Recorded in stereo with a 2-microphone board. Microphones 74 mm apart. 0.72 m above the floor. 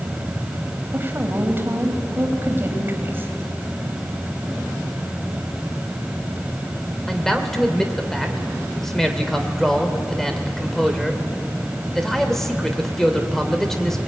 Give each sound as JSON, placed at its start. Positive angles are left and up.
{"t": 0.9, "sound": "a woman speaking", "side_deg": -30, "distance_m": 3.0}
{"t": 7.1, "sound": "a man speaking", "side_deg": 5, "distance_m": 2.0}